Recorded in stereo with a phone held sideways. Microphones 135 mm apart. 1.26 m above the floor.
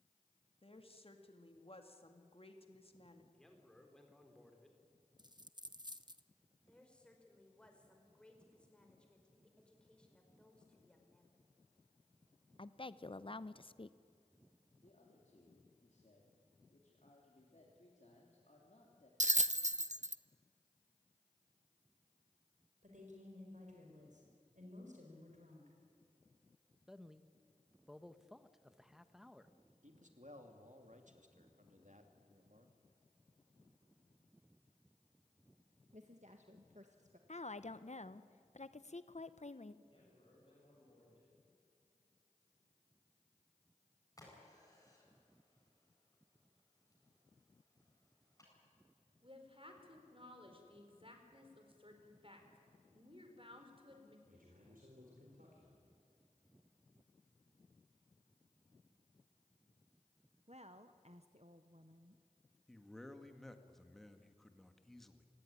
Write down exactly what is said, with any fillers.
There certainly was some great mismanagement. The Emperor went on board of it. There certainly was some great mismanagement in the education of those two young men. I beg you'll allow me to speak. The other two, he said, which are to be fed three times, are not fed. But they came in by dribblets, and most of them were drunk. Suddenly, Bobo thought of the half hour. Deepest well in all Wrychester under that uniform. Missus Dashwood first spoke. How, I don't know, but I could see quite plainly. We have had to acknowledge the exactness of certain facts, and we are bound to admit. Major Hampson was Kentucky. Well, asked the old woman, he rarely met with a man he could not easily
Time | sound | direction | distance
0.6 | a woman speaking | 45° left (ahead or behind) | 2 m
3.3 | a man speaking | 5° left (ahead or behind) | 3.5 m
5.2 | a dropped coin | 30° right (ahead or behind) | 0.8 m
6.7 | a woman speaking | 5° left (ahead or behind) | 4.5 m
12.6 | a woman speaking | 40° left (ahead or behind) | 0.7 m
14.8 | a man speaking | 60° left (ahead or behind) | 3.5 m
19.2 | a bell | 60° right (ahead or behind) | 0.6 m
22.8 | a woman speaking | 65° right (ahead or behind) | 4.5 m
26.9 | a man speaking | 5° right (ahead or behind) | 1.1 m
29.8 | a man speaking | 65° right (ahead or behind) | 2.5 m
35.9 | a woman speaking | 60° right (ahead or behind) | 1.5 m
37.3 | a woman speaking | 55° left (ahead or behind) | 0.9 m
39.8 | a man speaking | 40° left (ahead or behind) | 7.5 m
44.2 | a crack | 25° left (ahead or behind) | 8 m
49.2 | a woman speaking | 40° right (ahead or behind) | 4 m
54.3 | a man speaking | 85° right | 4 m
60.5 | a woman speaking | 50° right (ahead or behind) | 0.9 m
62.7 | a man speaking | centre (ahead or behind) | 1.8 m